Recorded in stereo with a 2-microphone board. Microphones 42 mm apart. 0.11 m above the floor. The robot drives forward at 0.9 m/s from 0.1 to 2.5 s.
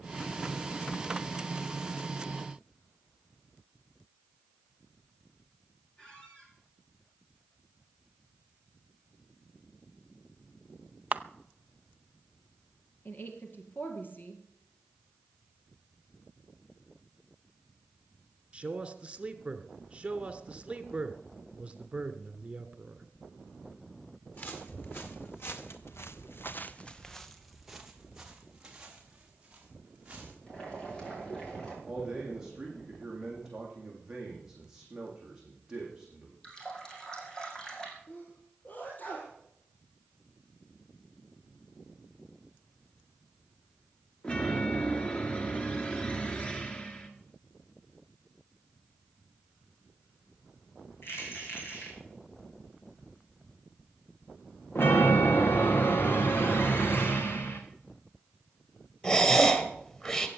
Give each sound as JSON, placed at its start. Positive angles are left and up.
{"t": 6.0, "sound": "a squeak", "side_deg": 20, "distance_m": 7.5}
{"t": 11.1, "sound": "a camera shutter", "side_deg": -30, "distance_m": 0.6}
{"t": 13.1, "sound": "a woman speaking", "side_deg": 50, "distance_m": 3.0}
{"t": 18.5, "sound": "a man speaking", "side_deg": -25, "distance_m": 1.4}
{"t": 24.3, "sound": "footsteps", "side_deg": 50, "distance_m": 3.5}
{"t": 30.5, "sound": "boiling", "side_deg": 20, "distance_m": 7.0}
{"t": 31.9, "sound": "a man speaking", "side_deg": -15, "distance_m": 7.0}
{"t": 36.4, "sound": "a running tap", "side_deg": 20, "distance_m": 3.5}
{"t": 38.1, "sound": "a sneeze", "side_deg": 45, "distance_m": 2.5}
{"t": 44.2, "sound": "a chime", "side_deg": 30, "distance_m": 2.0}
{"t": 51.0, "sound": "keys jangling", "side_deg": 60, "distance_m": 5.0}
{"t": 54.8, "sound": "a chime", "side_deg": 65, "distance_m": 2.5}
{"t": 59.0, "sound": "breathing", "side_deg": 20, "distance_m": 1.8}